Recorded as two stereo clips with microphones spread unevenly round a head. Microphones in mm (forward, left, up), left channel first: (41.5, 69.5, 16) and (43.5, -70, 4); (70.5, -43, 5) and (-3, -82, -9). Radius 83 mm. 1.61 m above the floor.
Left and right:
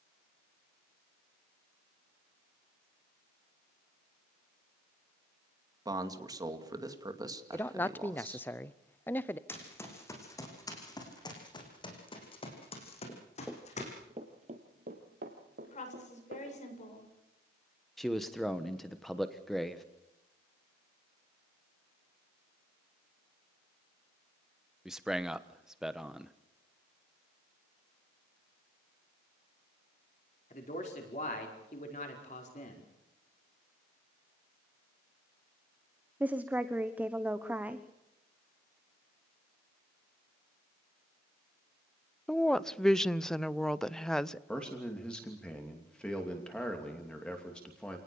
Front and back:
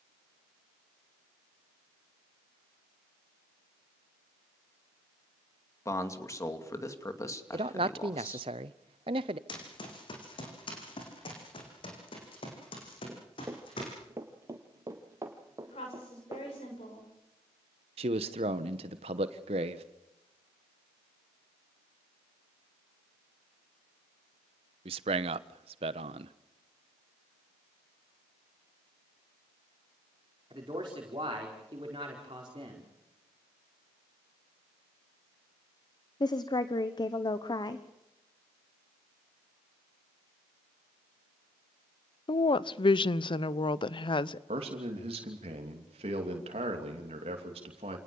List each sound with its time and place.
5.8 s a man speaking: 25° right, 2.5 m
7.5 s a man speaking: 170° left, 0.7 m
9.5 s running footsteps: 20° left, 6 m; by 13.9 s 60° left, 6 m
13.1 s running footsteps: 120° left, 1.7 m; by 16.6 s 95° right, 4.5 m
15.6 s a woman speaking: 55° left, 7.5 m
18.0 s a man speaking: straight behind, 1.2 m
24.9 s a man speaking: straight behind, 0.8 m
30.5 s a man speaking: 145° left, 4.5 m
36.2 s a woman speaking: 10° right, 1.1 m
42.3 s a woman speaking: 5° left, 0.8 m
44.5 s a man speaking: 175° left, 2.5 m